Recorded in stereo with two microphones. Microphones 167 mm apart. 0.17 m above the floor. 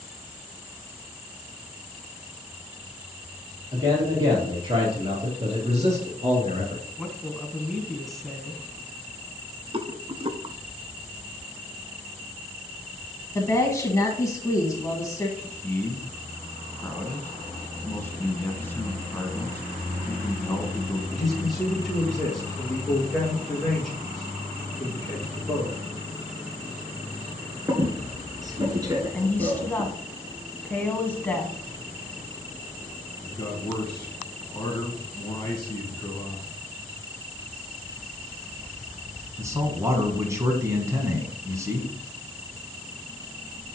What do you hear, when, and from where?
3.7 s a man speaking: 25° right (ahead or behind), 4 m; by 6.8 s 50° right (ahead or behind), 2.0 m
7.0 s a woman speaking: centre (ahead or behind), 1.3 m
9.7 s a rattle: 35° right (ahead or behind), 0.5 m
13.3 s a woman speaking: 20° left (ahead or behind), 1.3 m
15.4 s a man speaking: 15° left (ahead or behind), 1.2 m
21.1 s a man speaking: centre (ahead or behind), 3.5 m
27.7 s a squeak: 25° right (ahead or behind), 1.6 m
29.1 s a woman speaking: 10° left (ahead or behind), 1.0 m
33.2 s a man speaking: 25° left (ahead or behind), 1.1 m
39.4 s a man speaking: 20° right (ahead or behind), 1.3 m